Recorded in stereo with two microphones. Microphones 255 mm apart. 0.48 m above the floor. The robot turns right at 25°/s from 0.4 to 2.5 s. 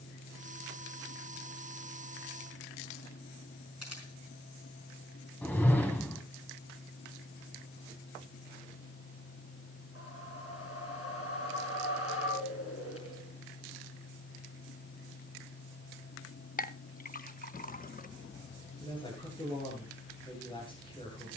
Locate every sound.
3.8 s a camera shutter: 80° left, 4.5 m
5.4 s a whoosh: 5° left (ahead or behind), 2 m
9.9 s a whoosh: 60° left (ahead or behind), 4.5 m
16.6 s a clink: 35° left (ahead or behind), 0.6 m
18.8 s a man speaking: 20° left (ahead or behind), 9 m